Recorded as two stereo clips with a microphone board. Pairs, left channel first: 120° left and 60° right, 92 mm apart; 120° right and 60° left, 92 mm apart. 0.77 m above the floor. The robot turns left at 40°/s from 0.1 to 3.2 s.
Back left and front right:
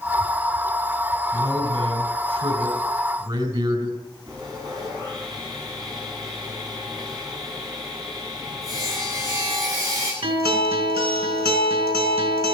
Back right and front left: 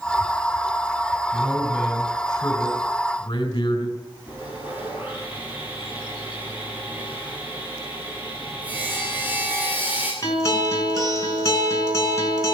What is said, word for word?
An old man, shriveled, gray-bearded.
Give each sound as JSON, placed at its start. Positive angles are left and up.
{"t": 1.3, "sound": "a man speaking", "azimuth_deg": -5, "distance_m": 3.0}
{"t": 4.3, "sound": "sawing", "azimuth_deg": -15, "distance_m": 7.5}
{"t": 10.2, "sound": "a guitar", "azimuth_deg": -65, "distance_m": 4.0}